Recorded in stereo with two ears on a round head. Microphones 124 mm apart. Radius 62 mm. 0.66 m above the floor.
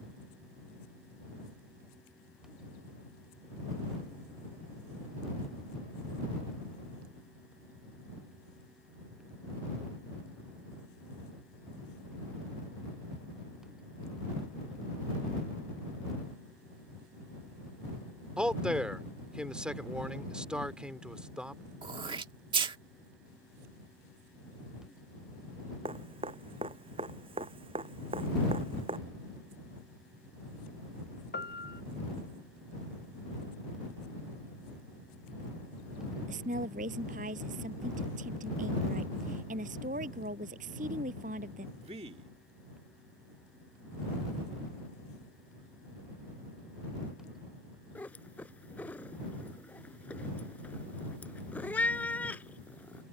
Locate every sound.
18.4 s a man speaking: 5° right (ahead or behind)
21.8 s throat clearing: 35° right (ahead or behind)
25.9 s dripping: 40° right (ahead or behind)
31.3 s a piano: 85° left
36.3 s a woman speaking: 65° right (ahead or behind)
41.8 s a man speaking: 45° right (ahead or behind)
48.0 s a cat meowing: 10° left (ahead or behind)